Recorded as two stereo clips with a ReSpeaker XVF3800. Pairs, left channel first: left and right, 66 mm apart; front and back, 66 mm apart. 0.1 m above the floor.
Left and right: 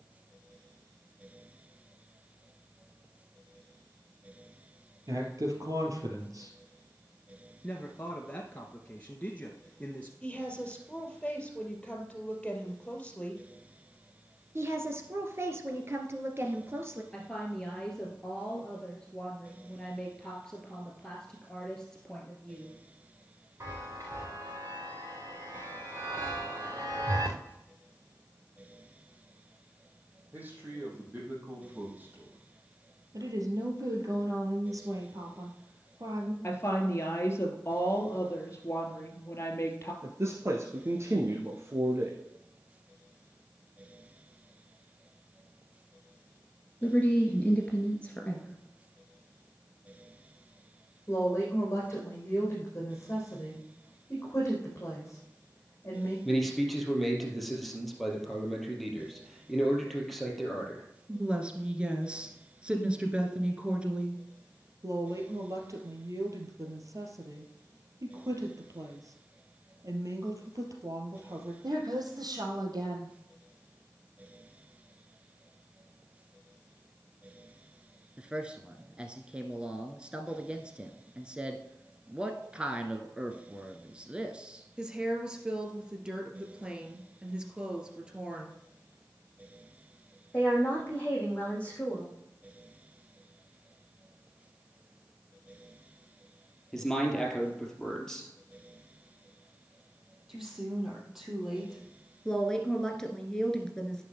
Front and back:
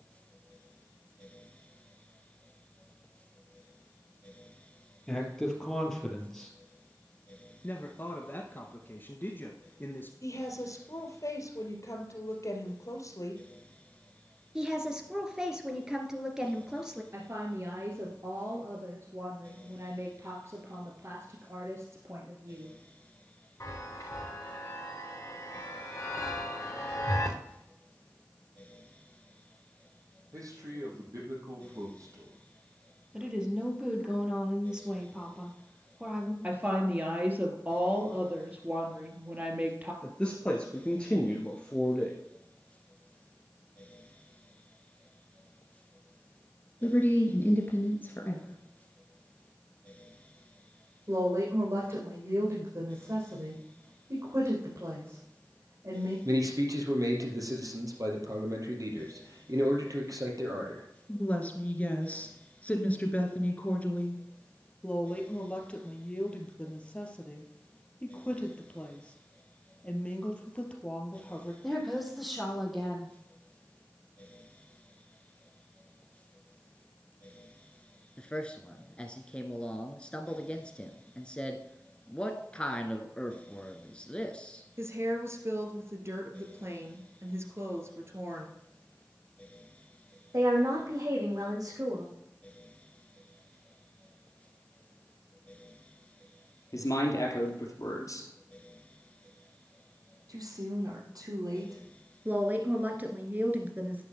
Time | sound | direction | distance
5.1 | a man speaking | 85° right | 3 m
7.6 | a man speaking | 30° left | 1.5 m
10.2 | a woman speaking | 15° left | 2.5 m
14.6 | a woman speaking | 105° right | 1.8 m
17.1 | a woman speaking | 165° left | 1.7 m
23.6 | a chime | 45° right | 4 m
30.3 | a man speaking | 155° right | 4 m
33.1 | a woman speaking | 105° right | 2.5 m
36.4 | a woman speaking | 125° left | 2.5 m
40.0 | a man speaking | 70° right | 1.7 m
46.8 | a woman speaking | 30° left | 1.7 m
51.1 | a woman speaking | 145° left | 5 m
56.2 | a man speaking | straight behind | 3 m
61.1 | a woman speaking | 35° right | 1.8 m
64.8 | a woman speaking | 70° right | 2.5 m
71.6 | a woman speaking | 90° right | 3 m
78.2 | a man speaking | 45° right | 1.1 m
84.8 | a woman speaking | 160° right | 1.9 m
90.3 | a woman speaking | 160° left | 5 m
96.7 | a man speaking | 10° left | 2.5 m
100.3 | a woman speaking | 175° right | 3 m
102.2 | a woman speaking | 160° left | 1.6 m